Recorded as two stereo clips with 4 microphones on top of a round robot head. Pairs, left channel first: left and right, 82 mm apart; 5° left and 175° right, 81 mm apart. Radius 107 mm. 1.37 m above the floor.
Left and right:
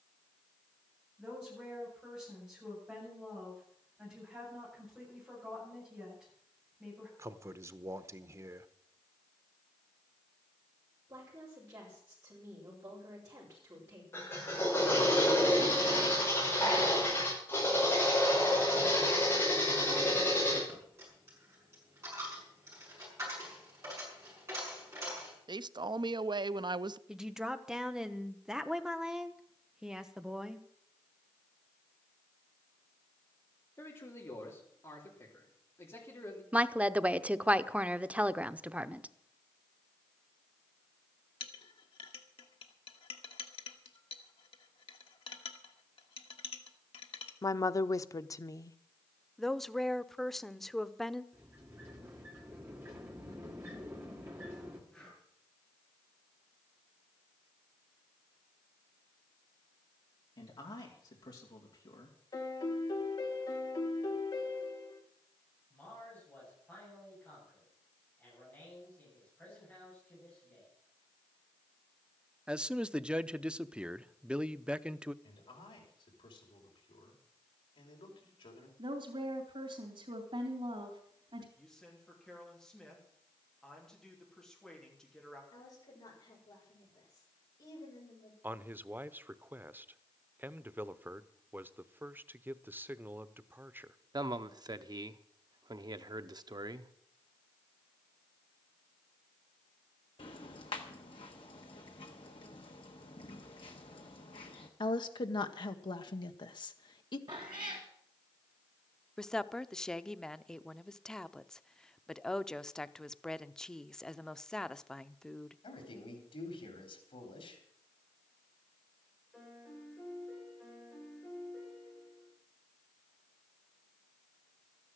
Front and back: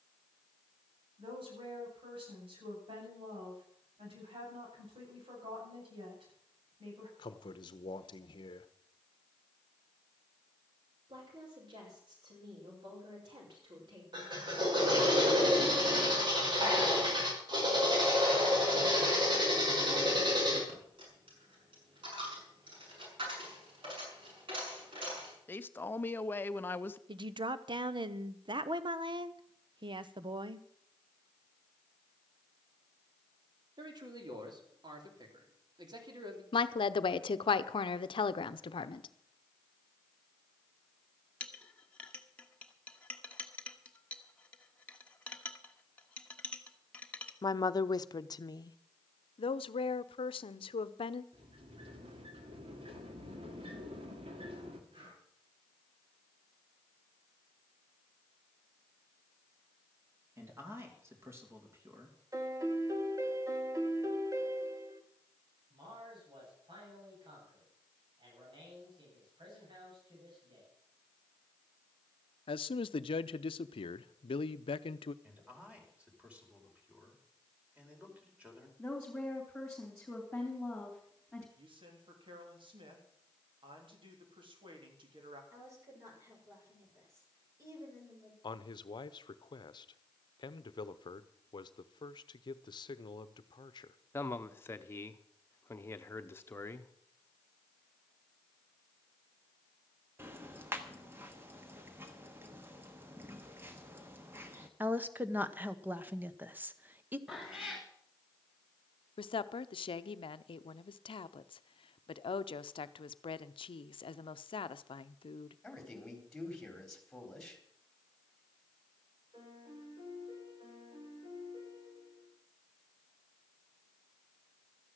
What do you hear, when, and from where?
1.2 s a woman speaking: 170° right, 8.5 m
7.2 s a man speaking: 35° right, 0.8 m
11.1 s a woman speaking: 150° right, 5 m
14.1 s a drill: 155° left, 6 m
20.7 s a dropped coin: 155° right, 6.5 m
25.5 s a man speaking: 60° right, 0.6 m
27.1 s a woman speaking: 170° right, 0.9 m
33.8 s a man speaking: 150° left, 3 m
36.5 s a woman speaking: 15° right, 0.7 m
41.4 s a clink: 80° left, 1.2 m
47.4 s a woman speaking: 40° left, 0.8 m
49.4 s a woman speaking: 5° left, 0.7 m
51.3 s a sliding door: 155° right, 1.6 m
54.9 s breathing: 175° left, 5 m
60.4 s a man speaking: 125° left, 3 m
62.3 s a piano: 135° left, 1.6 m
65.7 s a man speaking: 165° left, 8 m
72.5 s a man speaking: 10° right, 0.5 m
75.2 s a man speaking: 110° left, 4.5 m
78.8 s a woman speaking: 75° right, 3 m
81.6 s a man speaking: 175° left, 3.5 m
85.5 s a woman speaking: 135° left, 6.5 m
88.4 s a man speaking: 25° right, 0.8 m
94.1 s a man speaking: 55° right, 0.9 m
100.2 s ticking: 125° left, 1.1 m
104.8 s a woman speaking: 120° left, 1.2 m
107.3 s a cat meowing: 90° right, 1.5 m
109.2 s a woman speaking: 5° left, 0.6 m
115.6 s a man speaking: 90° left, 4 m
119.3 s a piano: 175° left, 7 m